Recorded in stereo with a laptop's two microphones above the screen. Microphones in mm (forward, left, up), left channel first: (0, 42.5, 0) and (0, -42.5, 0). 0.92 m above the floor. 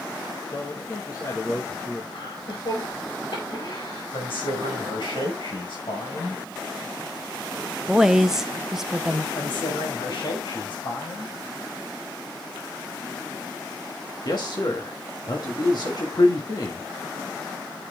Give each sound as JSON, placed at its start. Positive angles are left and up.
{"t": 0.5, "sound": "a man speaking", "side_deg": 40, "distance_m": 1.3}
{"t": 2.1, "sound": "laughter", "side_deg": 75, "distance_m": 5.0}
{"t": 4.1, "sound": "a man speaking", "side_deg": 85, "distance_m": 5.5}
{"t": 7.9, "sound": "a woman speaking", "side_deg": -5, "distance_m": 1.0}
{"t": 9.3, "sound": "a man speaking", "side_deg": 75, "distance_m": 4.5}
{"t": 14.2, "sound": "a man speaking", "side_deg": 55, "distance_m": 1.7}